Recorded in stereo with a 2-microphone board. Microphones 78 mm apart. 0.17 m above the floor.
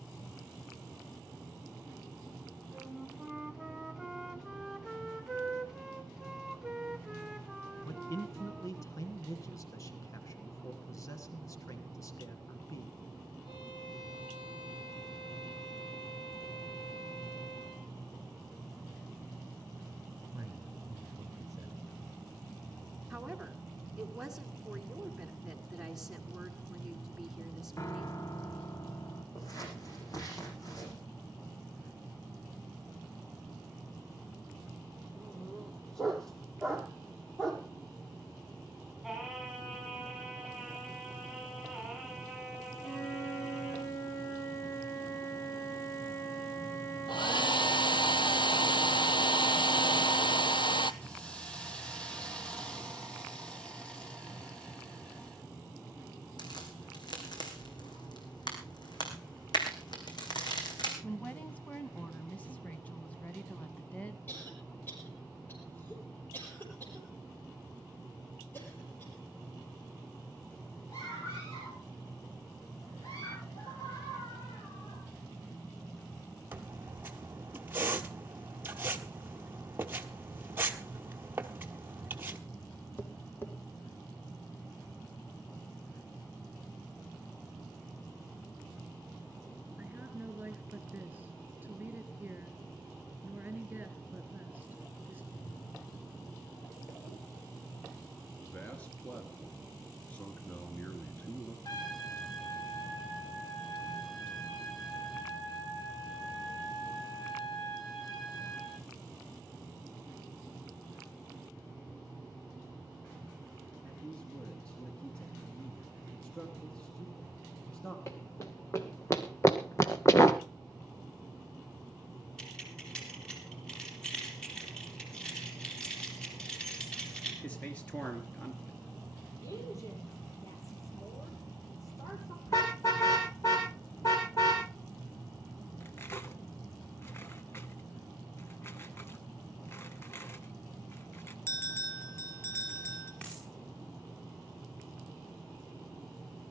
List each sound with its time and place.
2.7 s a flute: 5° right (ahead or behind), 0.9 m
7.8 s a man speaking: 45° left (ahead or behind), 1.4 m
13.4 s a violin: 70° left (ahead or behind), 4.5 m
20.3 s a man speaking: 20° right (ahead or behind), 1.7 m
23.1 s a woman speaking: 10° right (ahead or behind), 1.9 m
27.8 s a piano: 45° left (ahead or behind), 0.7 m
29.4 s scissors: 50° left (ahead or behind), 9 m
35.1 s a dog barking: 5° left (ahead or behind), 2.5 m
39.0 s singing: 5° left (ahead or behind), 9 m
42.8 s a flute: 35° left (ahead or behind), 3.5 m
47.1 s a hair dryer: 85° left, 0.8 m
51.0 s a hiss: 15° left (ahead or behind), 1.6 m
56.4 s a crack: 70° left (ahead or behind), 3.5 m
61.0 s a woman speaking: 20° left (ahead or behind), 1.0 m
64.3 s a cough: 30° left (ahead or behind), 5.5 m
70.9 s a scream: 55° left (ahead or behind), 5 m
76.5 s a squeak: 25° right (ahead or behind), 1.1 m
83.0 s tapping: 25° left (ahead or behind), 1.3 m
89.8 s a woman speaking: 20° right (ahead or behind), 2.5 m
95.3 s a splash: 75° left (ahead or behind), 4 m
98.4 s a man speaking: 20° left (ahead or behind), 3 m
101.7 s a trumpet: 60° left (ahead or behind), 8 m
113.8 s a man speaking: 15° left (ahead or behind), 2 m
118.1 s running footsteps: 35° left (ahead or behind), 2.5 m
122.4 s keys jangling: 10° left (ahead or behind), 3.5 m
127.4 s a man speaking: 20° left (ahead or behind), 3 m
129.4 s a woman speaking: 40° left (ahead or behind), 4.5 m
132.5 s a car horn: 45° left (ahead or behind), 6 m
135.8 s cutlery clinking: 30° left (ahead or behind), 0.9 m
141.5 s a bell: 30° left (ahead or behind), 2.5 m
143.2 s a dropped coin: 15° left (ahead or behind), 5.5 m